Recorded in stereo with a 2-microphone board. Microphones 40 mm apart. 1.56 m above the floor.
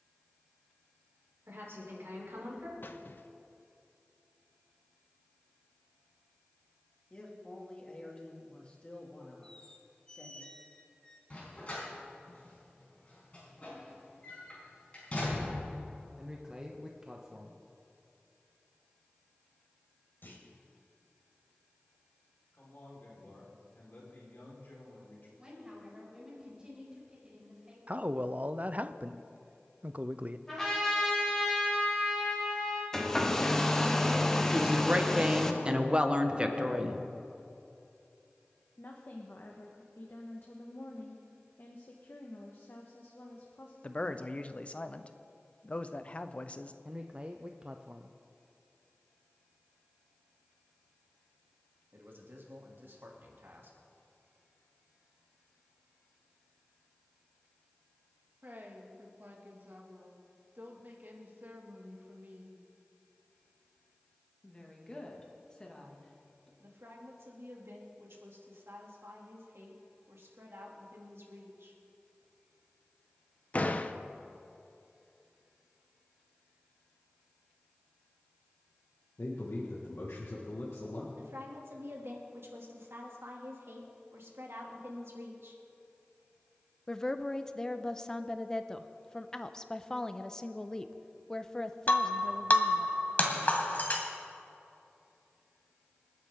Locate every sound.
1.5 s a woman speaking: 75° right (ahead or behind), 5.5 m
2.8 s a squeak: 60° left (ahead or behind), 0.8 m
7.1 s a man speaking: 25° left (ahead or behind), 2.5 m
9.4 s a squeak: 20° left (ahead or behind), 1.2 m
11.3 s a dog barking: 35° left (ahead or behind), 5.5 m
16.2 s a man speaking: 20° right (ahead or behind), 1.1 m
20.2 s a clunk: 60° left (ahead or behind), 2.5 m
22.5 s a man speaking: 65° left (ahead or behind), 4.5 m
25.4 s a woman speaking: 20° right (ahead or behind), 6 m
27.9 s a man speaking: 35° right (ahead or behind), 0.6 m
30.5 s a trumpet: 10° left (ahead or behind), 5.5 m
32.9 s a hair dryer: 15° left (ahead or behind), 1.0 m
34.5 s a woman speaking: 25° right (ahead or behind), 1.1 m
38.8 s a woman speaking: 65° left (ahead or behind), 1.3 m
43.8 s a man speaking: 35° left (ahead or behind), 0.7 m
46.9 s a man speaking: 30° right (ahead or behind), 0.6 m
51.9 s a man speaking: 60° right (ahead or behind), 3 m
58.4 s a woman speaking: 50° right (ahead or behind), 2 m
64.4 s a woman speaking: 20° left (ahead or behind), 2 m
66.6 s a woman speaking: 85° right, 2.5 m
73.5 s a door slam: 40° left (ahead or behind), 0.7 m
79.2 s a man speaking: 85° left, 1.8 m
81.1 s a woman speaking: 85° right, 2.5 m
86.9 s a woman speaking: 15° left (ahead or behind), 0.7 m
91.9 s breaking glass: 45° left (ahead or behind), 2 m